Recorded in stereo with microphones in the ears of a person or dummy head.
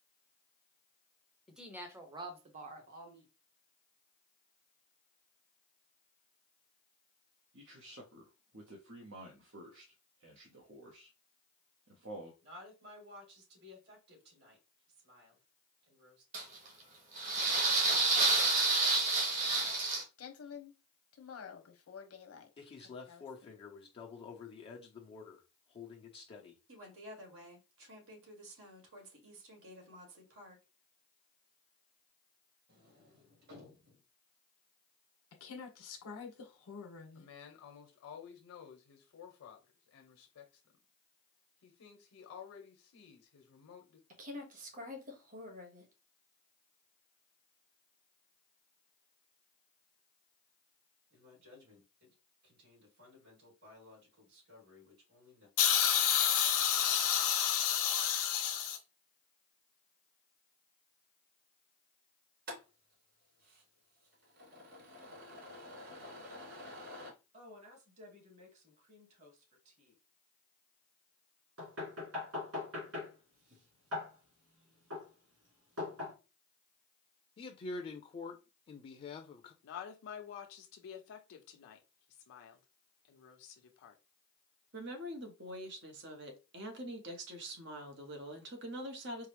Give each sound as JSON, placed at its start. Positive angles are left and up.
{"t": 1.5, "sound": "a woman speaking", "side_deg": 0, "distance_m": 0.8}
{"t": 7.5, "sound": "a man speaking", "side_deg": -70, "distance_m": 0.8}
{"t": 12.4, "sound": "a woman speaking", "side_deg": -60, "distance_m": 3.0}
{"t": 16.3, "sound": "crumpling", "side_deg": -40, "distance_m": 1.6}
{"t": 20.2, "sound": "a woman speaking", "side_deg": 75, "distance_m": 1.1}
{"t": 22.6, "sound": "a man speaking", "side_deg": 35, "distance_m": 0.9}
{"t": 26.7, "sound": "a woman speaking", "side_deg": -75, "distance_m": 1.7}
{"t": 32.7, "sound": "a sliding door", "side_deg": -55, "distance_m": 2.0}
{"t": 35.3, "sound": "a woman speaking", "side_deg": 80, "distance_m": 1.2}
{"t": 37.1, "sound": "a man speaking", "side_deg": 85, "distance_m": 1.1}
{"t": 44.1, "sound": "a woman speaking", "side_deg": -45, "distance_m": 1.5}
{"t": 51.1, "sound": "a man speaking", "side_deg": -60, "distance_m": 3.0}
{"t": 55.6, "sound": "a hiss", "side_deg": 80, "distance_m": 0.8}
{"t": 62.5, "sound": "boiling", "side_deg": -55, "distance_m": 3.0}
{"t": 67.3, "sound": "a woman speaking", "side_deg": -40, "distance_m": 1.5}
{"t": 71.6, "sound": "knocking", "side_deg": -85, "distance_m": 2.0}
{"t": 77.4, "sound": "a man speaking", "side_deg": 30, "distance_m": 0.6}
{"t": 79.6, "sound": "a woman speaking", "side_deg": 70, "distance_m": 0.9}
{"t": 84.7, "sound": "a woman speaking", "side_deg": -55, "distance_m": 0.8}